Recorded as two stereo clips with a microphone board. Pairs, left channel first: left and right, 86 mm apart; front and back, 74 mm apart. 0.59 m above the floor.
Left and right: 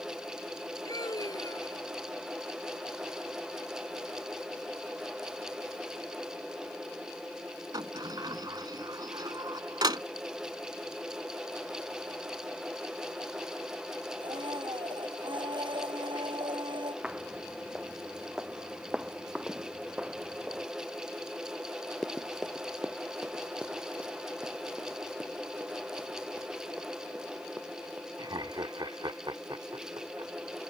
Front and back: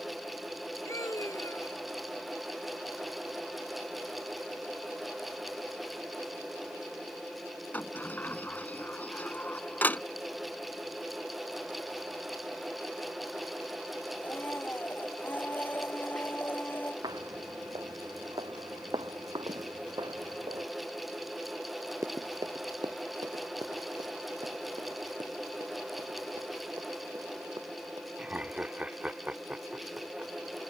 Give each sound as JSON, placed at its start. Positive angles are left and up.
{"t": 0.8, "sound": "a scream", "azimuth_deg": 45}
{"t": 7.7, "sound": "a sliding door", "azimuth_deg": -65}
{"t": 14.2, "sound": "a blender", "azimuth_deg": -65}
{"t": 17.0, "sound": "footsteps", "azimuth_deg": -170}
{"t": 22.0, "sound": "running footsteps", "azimuth_deg": 170}
{"t": 28.2, "sound": "laughter", "azimuth_deg": -110}